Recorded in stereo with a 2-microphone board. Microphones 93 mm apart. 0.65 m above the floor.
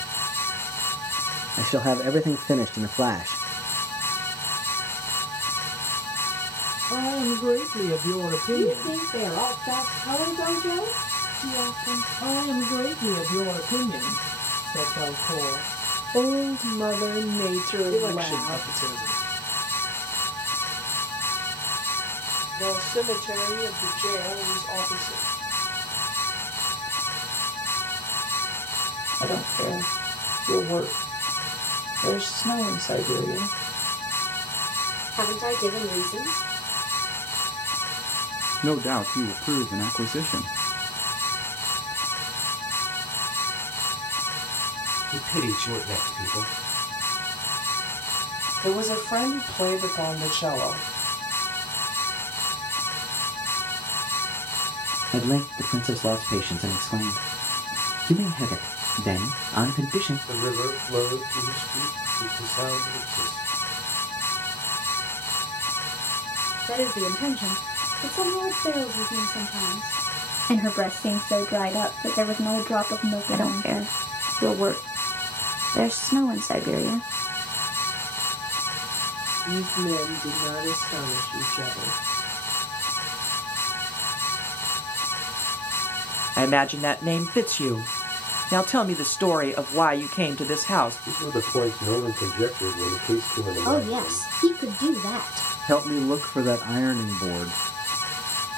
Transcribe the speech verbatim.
I shall have everything finished in a flash. I am greatly of your opinion. You think they're all soft colors, Ojo? She asked him. I am greatly of your opinion, said Belcour. Old Mother Nature laughed. The cemetery of the jail is opposite. I don't care. You'll work. There's snow in Siberia. Haven't I given reasons? No doubt you approve an acquisition. He pitied short-necked people. There was a friend who played with on the cello. At length the princess lost patience and exclaimed, "You may have it, then, on condition." The river flowed through the street with the sound of a kiss. That is the intention, but some Lord fails with me sometimes. And her breast seemed so dried up that there was no drop of milk in it. I don't care. You'll work. There's snow in Siberia. These men did not astonish each other. I imagine that name fits you. Now tell me the story of why you came to this house. These were the points Norman conjectured when the case came in the Oh yes, he could do that. Help me look for that ironing board.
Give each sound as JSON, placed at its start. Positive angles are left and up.
{"t": 1.6, "sound": "a man speaking", "side_deg": -35, "distance_m": 0.6}
{"t": 6.9, "sound": "a woman speaking", "side_deg": 10, "distance_m": 1.4}
{"t": 8.5, "sound": "a woman speaking", "side_deg": 65, "distance_m": 1.6}
{"t": 12.2, "sound": "a woman speaking", "side_deg": 55, "distance_m": 4.5}
{"t": 16.1, "sound": "a woman speaking", "side_deg": -35, "distance_m": 1.2}
{"t": 17.9, "sound": "a man speaking", "side_deg": 20, "distance_m": 1.8}
{"t": 22.6, "sound": "a woman speaking", "side_deg": -20, "distance_m": 2.5}
{"t": 29.2, "sound": "a woman speaking", "side_deg": 70, "distance_m": 4.0}
{"t": 35.2, "sound": "a woman speaking", "side_deg": 35, "distance_m": 3.5}
{"t": 38.6, "sound": "a man speaking", "side_deg": 5, "distance_m": 0.9}
{"t": 45.1, "sound": "a man speaking", "side_deg": -10, "distance_m": 2.0}
{"t": 48.6, "sound": "a woman speaking", "side_deg": 65, "distance_m": 5.0}
{"t": 55.1, "sound": "a man speaking", "side_deg": -20, "distance_m": 1.3}
{"t": 60.3, "sound": "a man speaking", "side_deg": -70, "distance_m": 2.5}
{"t": 66.7, "sound": "a woman speaking", "side_deg": 20, "distance_m": 2.0}
{"t": 70.5, "sound": "a woman speaking", "side_deg": 15, "distance_m": 1.3}
{"t": 73.3, "sound": "a woman speaking", "side_deg": -25, "distance_m": 1.2}
{"t": 79.5, "sound": "a woman speaking", "side_deg": -60, "distance_m": 1.2}
{"t": 86.4, "sound": "a man speaking", "side_deg": 20, "distance_m": 0.8}
{"t": 91.1, "sound": "a man speaking", "side_deg": 55, "distance_m": 2.0}
{"t": 93.7, "sound": "a woman speaking", "side_deg": -50, "distance_m": 1.2}
{"t": 95.7, "sound": "a man speaking", "side_deg": -30, "distance_m": 1.0}